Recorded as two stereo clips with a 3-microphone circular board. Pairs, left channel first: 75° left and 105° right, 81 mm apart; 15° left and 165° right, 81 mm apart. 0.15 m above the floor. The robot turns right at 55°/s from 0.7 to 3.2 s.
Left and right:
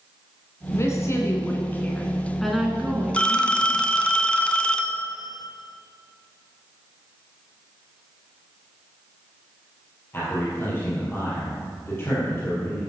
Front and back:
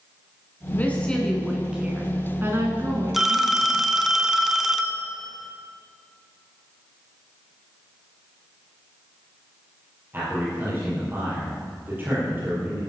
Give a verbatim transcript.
Miss Celia wouldn't care, and I'm going anyway. After replenishing the fire, the turn interpreted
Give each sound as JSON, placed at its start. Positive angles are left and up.
{"t": 0.7, "sound": "a woman speaking", "azimuth_deg": 65, "distance_m": 1.6}
{"t": 3.1, "sound": "a phone ringing", "azimuth_deg": 110, "distance_m": 0.6}
{"t": 10.1, "sound": "a man speaking", "azimuth_deg": 135, "distance_m": 5.0}